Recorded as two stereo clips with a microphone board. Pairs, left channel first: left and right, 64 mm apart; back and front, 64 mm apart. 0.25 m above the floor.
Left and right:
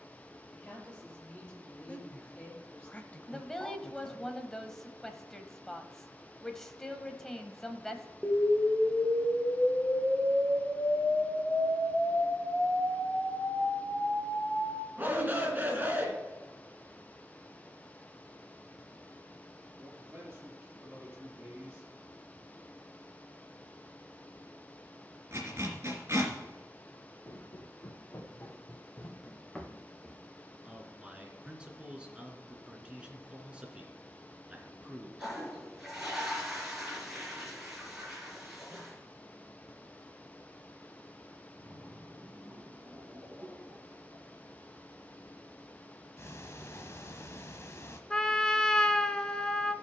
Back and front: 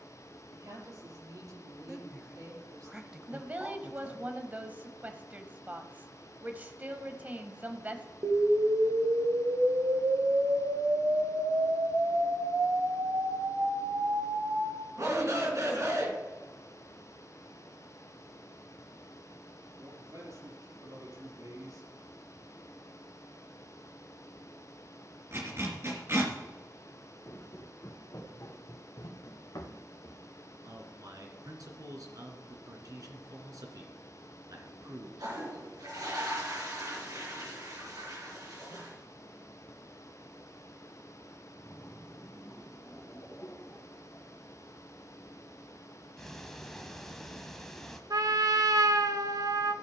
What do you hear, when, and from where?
0.5 s a woman speaking: 20° left, 6.5 m; by 2.9 s 10° left, 9 m
1.9 s a woman speaking: 65° left, 0.9 m
3.3 s a woman speaking: 15° left, 1.2 m
8.2 s an explosion: straight ahead, 2 m
15.0 s a shout: 30° right, 3.5 m
19.8 s a man speaking: 20° right, 5 m
25.3 s a zipper: 40° right, 3 m
27.2 s footsteps: 125° left, 2.5 m; by 30.2 s straight behind, 2 m
30.6 s a man speaking: 15° right, 2.5 m
35.2 s a toilet flushing: 5° right, 5 m
41.6 s a splash: 150° right, 2.5 m
46.2 s ticking: 100° left, 1.1 m
48.1 s a trumpet: 15° left, 0.6 m